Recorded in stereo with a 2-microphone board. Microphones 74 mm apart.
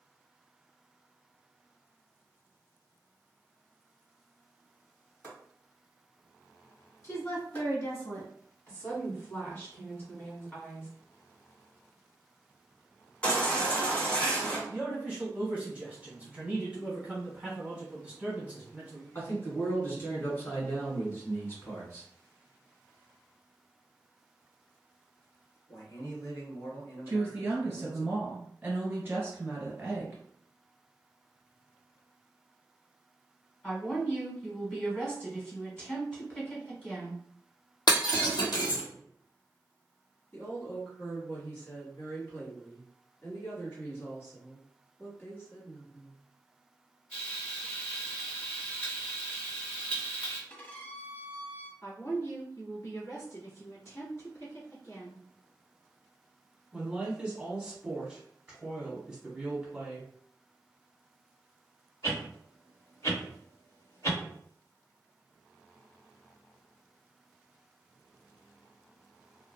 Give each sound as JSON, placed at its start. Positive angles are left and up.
{"t": 5.2, "sound": "chopping", "side_deg": 25, "distance_m": 1.4}
{"t": 7.0, "sound": "a woman speaking", "side_deg": 40, "distance_m": 1.3}
{"t": 8.7, "sound": "a woman speaking", "side_deg": 25, "distance_m": 1.3}
{"t": 13.2, "sound": "a baby crying", "side_deg": 20, "distance_m": 0.9}
{"t": 14.7, "sound": "a man speaking", "side_deg": -15, "distance_m": 1.5}
{"t": 19.1, "sound": "a man speaking", "side_deg": 35, "distance_m": 1.8}
{"t": 25.7, "sound": "a man speaking", "side_deg": 50, "distance_m": 1.8}
{"t": 27.1, "sound": "a woman speaking", "side_deg": -30, "distance_m": 1.4}
{"t": 33.6, "sound": "a woman speaking", "side_deg": 15, "distance_m": 1.2}
{"t": 37.9, "sound": "breaking glass", "side_deg": 75, "distance_m": 1.3}
{"t": 40.3, "sound": "a woman speaking", "side_deg": 30, "distance_m": 1.4}
{"t": 47.1, "sound": "frying", "side_deg": 20, "distance_m": 1.8}
{"t": 50.5, "sound": "a violin", "side_deg": 20, "distance_m": 0.6}
{"t": 51.8, "sound": "a woman speaking", "side_deg": 45, "distance_m": 1.5}
{"t": 56.7, "sound": "a woman speaking", "side_deg": -10, "distance_m": 1.4}
{"t": 62.0, "sound": "a whoosh", "side_deg": 50, "distance_m": 1.9}